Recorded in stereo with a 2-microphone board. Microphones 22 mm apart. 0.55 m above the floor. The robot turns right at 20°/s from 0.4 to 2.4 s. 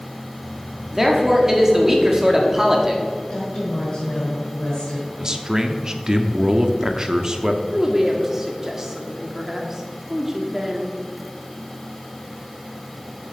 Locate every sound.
0.9 s a man speaking: 10° right (ahead or behind), 1.3 m; by 3.0 s 20° right (ahead or behind), 1.3 m
3.3 s a woman speaking: 45° left (ahead or behind), 2 m
5.2 s a man speaking: 25° right (ahead or behind), 0.7 m
7.7 s a woman speaking: 20° right (ahead or behind), 0.9 m